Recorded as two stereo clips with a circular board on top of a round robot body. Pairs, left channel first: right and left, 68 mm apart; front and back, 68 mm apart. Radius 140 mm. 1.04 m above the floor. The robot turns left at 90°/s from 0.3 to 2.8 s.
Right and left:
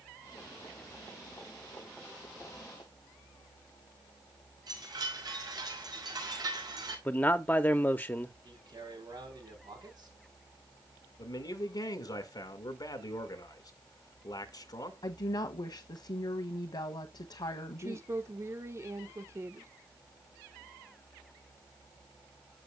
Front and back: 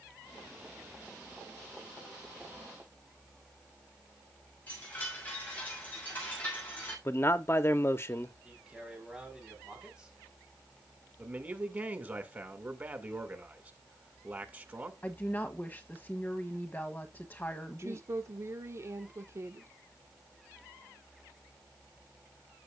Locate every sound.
4.7 s a chime: 65° left, 6.5 m
7.0 s a man speaking: 35° right, 0.9 m
8.4 s a man speaking: 100° left, 4.5 m
11.2 s a man speaking: 115° right, 2 m
15.0 s a woman speaking: 70° right, 0.8 m
17.8 s a woman speaking: 135° left, 1.5 m